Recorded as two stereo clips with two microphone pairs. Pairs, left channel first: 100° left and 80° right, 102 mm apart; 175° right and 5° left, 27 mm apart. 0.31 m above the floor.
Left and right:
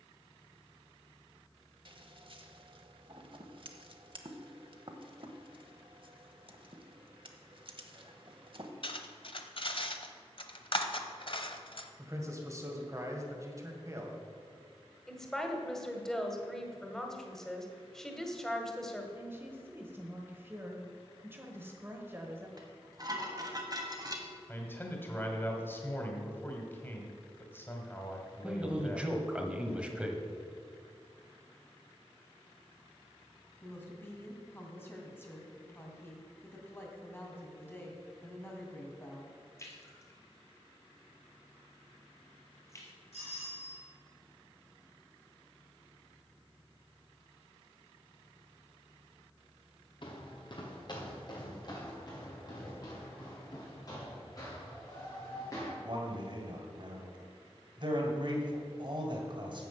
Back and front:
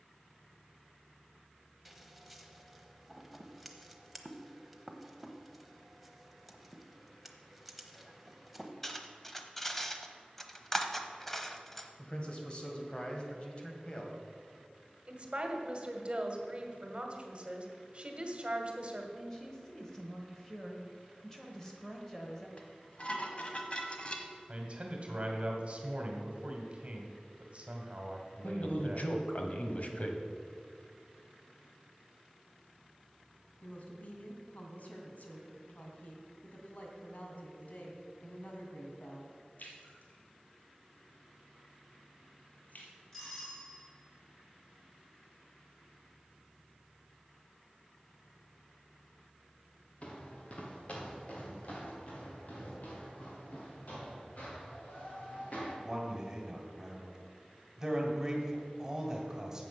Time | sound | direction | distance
1.9 | scissors | 80° right | 0.9 m
8.8 | cutlery clinking | 105° left | 0.9 m
12.0 | a man speaking | 130° right | 1.9 m
15.1 | a woman speaking | 15° left | 1.5 m
19.1 | a woman speaking | 115° right | 1.2 m
22.6 | dishes clattering | 125° right | 1.4 m
24.5 | a man speaking | 35° left | 1.5 m
28.4 | a man speaking | 160° right | 1.4 m
33.6 | a woman speaking | 165° left | 2.5 m
39.6 | a splash | 160° left | 2.5 m
43.1 | a doorbell | 110° left | 4.5 m
50.0 | footsteps | 140° left | 2 m
55.8 | a man speaking | 60° right | 2.5 m